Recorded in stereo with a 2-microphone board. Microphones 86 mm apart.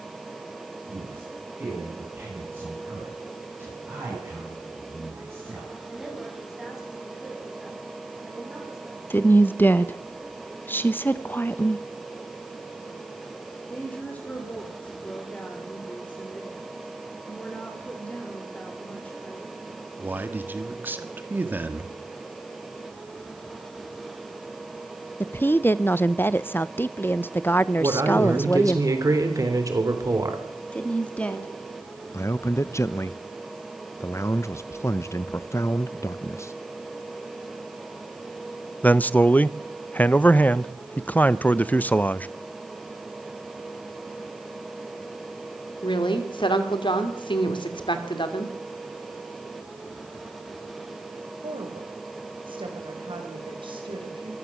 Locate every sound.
0.9 s a woman speaking: 25° right (ahead or behind), 9 m
5.8 s a woman speaking: 5° right (ahead or behind), 8.5 m
9.1 s a woman speaking: 25° left (ahead or behind), 1.0 m
13.7 s a woman speaking: 15° left (ahead or behind), 3 m
20.0 s a man speaking: 20° right (ahead or behind), 2.0 m
25.2 s a woman speaking: 25° left (ahead or behind), 0.5 m
27.8 s a man speaking: 40° right (ahead or behind), 3.5 m
30.7 s a woman speaking: 15° left (ahead or behind), 2.5 m
32.1 s a man speaking: 35° left (ahead or behind), 0.5 m
38.8 s a man speaking: 20° left (ahead or behind), 0.6 m
45.8 s a woman speaking: 70° left (ahead or behind), 3 m
51.4 s a woman speaking: 75° right (ahead or behind), 5.5 m